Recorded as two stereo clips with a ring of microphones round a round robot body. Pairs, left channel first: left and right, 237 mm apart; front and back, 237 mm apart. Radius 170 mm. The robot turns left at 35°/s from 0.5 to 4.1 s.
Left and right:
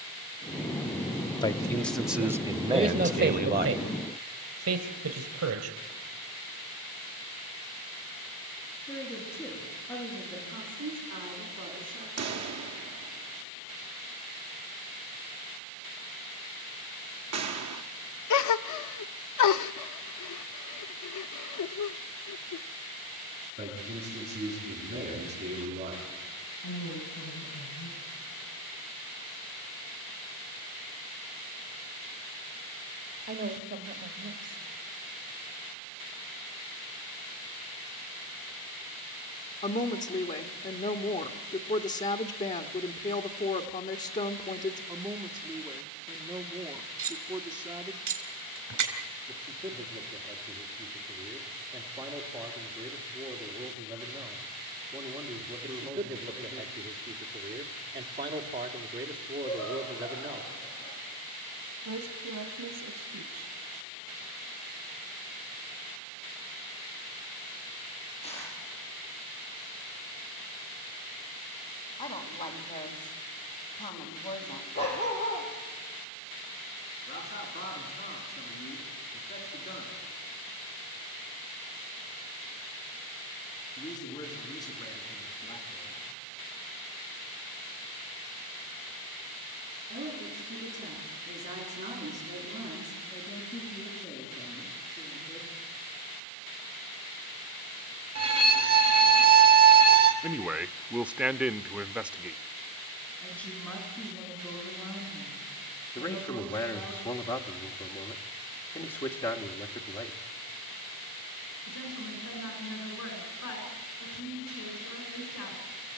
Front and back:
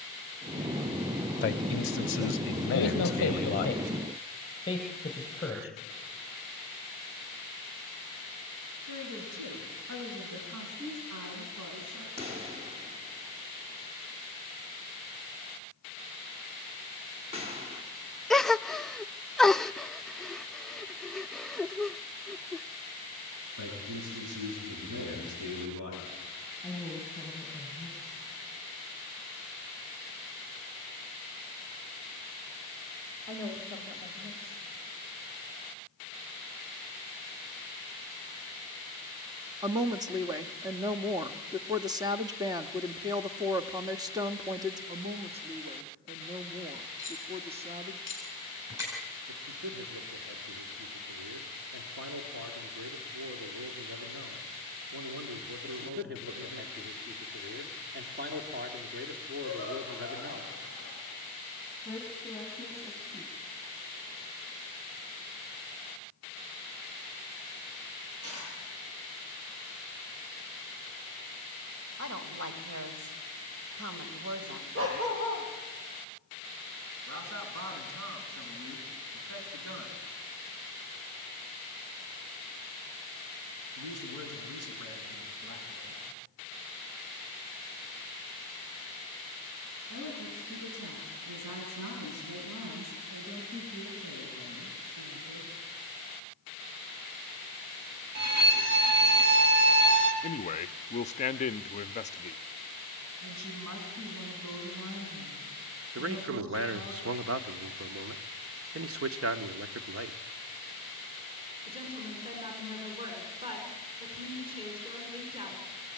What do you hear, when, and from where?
1.4 s a man speaking: 20° left, 1.2 m; by 3.7 s 60° right, 1.2 m
2.7 s a man speaking: 30° right, 3.5 m; by 5.8 s 80° right, 3.5 m
8.9 s a woman speaking: 170° left, 7 m
10.5 s a woman speaking: 135° right, 7.5 m
12.2 s a pop: 110° right, 1.0 m
18.3 s a gasp: 90° left, 0.5 m
23.6 s a man speaking: 150° right, 10 m
26.6 s a woman speaking: 90° left, 6 m
33.3 s a woman speaking: 90° right, 1.6 m
39.6 s a woman speaking: 120° left, 1.3 m
44.9 s a woman speaking: 145° right, 1.2 m
47.0 s cutlery clinking: 100° right, 4 m
49.3 s a man speaking: 160° right, 2 m
55.6 s a man speaking: 135° right, 1.8 m
59.4 s laughter: 160° left, 8.5 m
61.9 s a woman speaking: 80° right, 4 m
68.2 s a dropped coin: 155° left, 7.5 m
72.0 s a woman speaking: 155° left, 3 m
74.8 s a dog barking: 150° left, 5 m
77.1 s a man speaking: 150° left, 5.5 m
83.7 s a man speaking: 160° left, 5.5 m
89.9 s a woman speaking: 145° right, 8.5 m
93.1 s a woman speaking: 165° left, 6 m
98.2 s a violin: 140° right, 2 m
100.2 s a man speaking: 10° right, 0.6 m
103.2 s a woman speaking: 175° left, 6.5 m
106.0 s a man speaking: 160° left, 1.2 m
111.7 s a woman speaking: 110° left, 6.5 m